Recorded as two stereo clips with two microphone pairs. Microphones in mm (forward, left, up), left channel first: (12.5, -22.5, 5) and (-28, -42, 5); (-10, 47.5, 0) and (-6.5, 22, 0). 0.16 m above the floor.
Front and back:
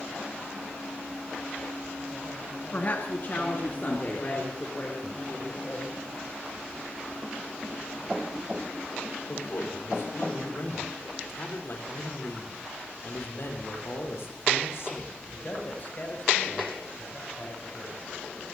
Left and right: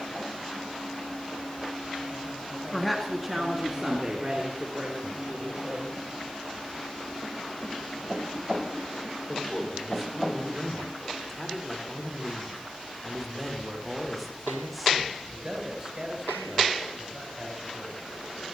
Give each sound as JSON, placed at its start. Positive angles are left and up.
{"t": 2.7, "sound": "a woman speaking", "azimuth_deg": 20, "distance_m": 2.0}
{"t": 9.3, "sound": "a man speaking", "azimuth_deg": 10, "distance_m": 4.0}
{"t": 15.3, "sound": "a man speaking", "azimuth_deg": -20, "distance_m": 5.5}